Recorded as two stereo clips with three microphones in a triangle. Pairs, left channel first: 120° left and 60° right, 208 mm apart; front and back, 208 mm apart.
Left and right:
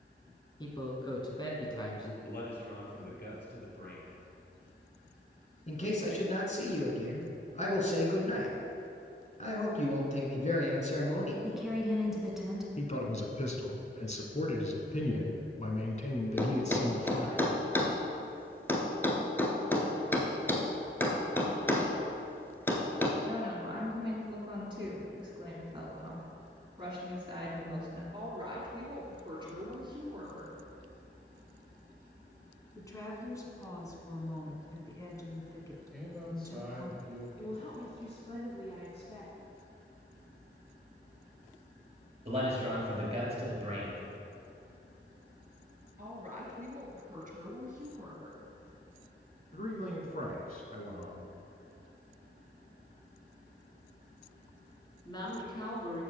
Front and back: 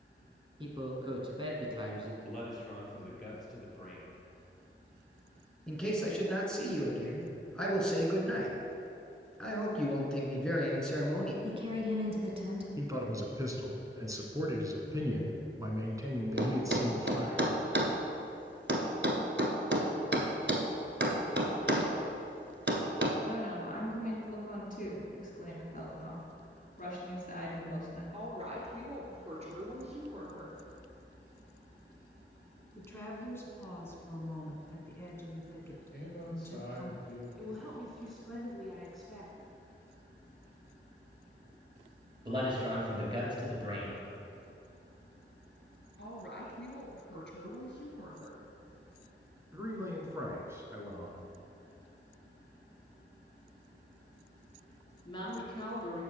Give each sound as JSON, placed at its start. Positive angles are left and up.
{"t": 0.6, "sound": "a man speaking", "azimuth_deg": 155, "distance_m": 1.1}
{"t": 2.2, "sound": "a man speaking", "azimuth_deg": 90, "distance_m": 3.0}
{"t": 5.7, "sound": "a man speaking", "azimuth_deg": 85, "distance_m": 1.8}
{"t": 11.4, "sound": "a woman speaking", "azimuth_deg": -145, "distance_m": 1.5}
{"t": 12.8, "sound": "a man speaking", "azimuth_deg": 120, "distance_m": 1.2}
{"t": 16.4, "sound": "a thud", "azimuth_deg": -160, "distance_m": 0.8}
{"t": 23.2, "sound": "a woman speaking", "azimuth_deg": -10, "distance_m": 1.8}
{"t": 28.1, "sound": "a woman speaking", "azimuth_deg": -125, "distance_m": 2.5}
{"t": 32.8, "sound": "a woman speaking", "azimuth_deg": 65, "distance_m": 1.5}
{"t": 35.9, "sound": "a man speaking", "azimuth_deg": 30, "distance_m": 2.5}
{"t": 37.4, "sound": "a woman speaking", "azimuth_deg": 90, "distance_m": 1.5}
{"t": 42.2, "sound": "a man speaking", "azimuth_deg": -115, "distance_m": 2.5}
{"t": 46.0, "sound": "a woman speaking", "azimuth_deg": -10, "distance_m": 2.0}
{"t": 49.5, "sound": "a man speaking", "azimuth_deg": 110, "distance_m": 1.4}
{"t": 55.0, "sound": "a woman speaking", "azimuth_deg": 60, "distance_m": 2.0}